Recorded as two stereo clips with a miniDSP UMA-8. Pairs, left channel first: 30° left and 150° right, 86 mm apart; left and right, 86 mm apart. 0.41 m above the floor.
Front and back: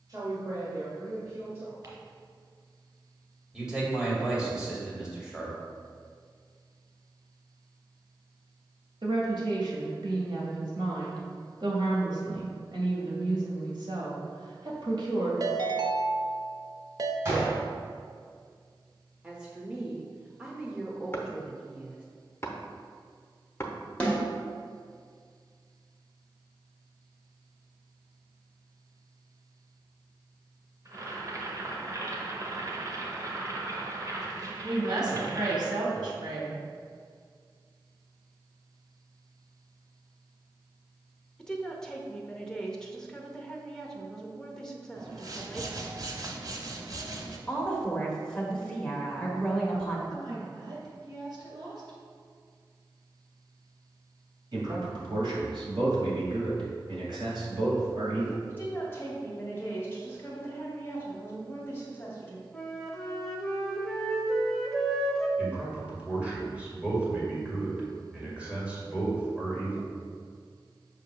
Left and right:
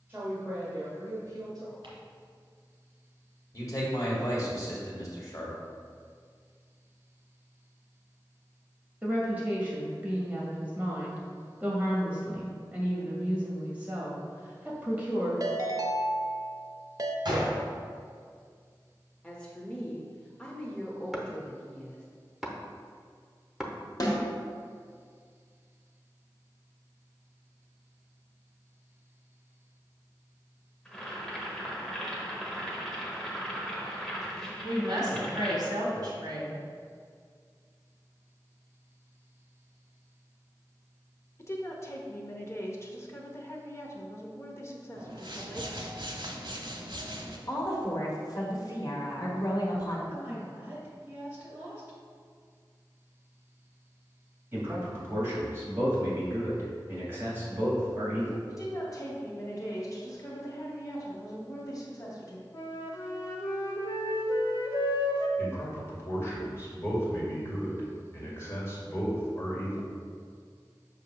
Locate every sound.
0.1 s a woman speaking: 145° right, 1.4 m; by 1.7 s 90° right, 1.6 m
1.8 s ticking: 105° right, 2 m
3.5 s a man speaking: 130° left, 1.9 m
9.0 s a woman speaking: 160° right, 1.8 m
15.4 s a ringtone: 120° right, 0.6 m
17.2 s a gunshot: 105° right, 2 m
19.2 s a woman speaking: 150° left, 0.8 m
21.1 s chopping: 5° right, 0.8 m
24.0 s a snare drum: 95° left, 1.4 m
30.9 s boiling: 175° left, 1.2 m
34.6 s a woman speaking: 125° right, 2 m
41.4 s a woman speaking: 105° left, 0.8 m
45.0 s a whoosh: 110° right, 0.8 m
47.5 s a woman speaking: 105° left, 1.5 m
50.1 s a woman speaking: 150° right, 2.5 m
54.5 s a man speaking: 150° right, 2 m
58.5 s a woman speaking: 80° left, 1.8 m
62.5 s a flute: 115° left, 0.9 m
65.4 s a man speaking: 135° left, 2 m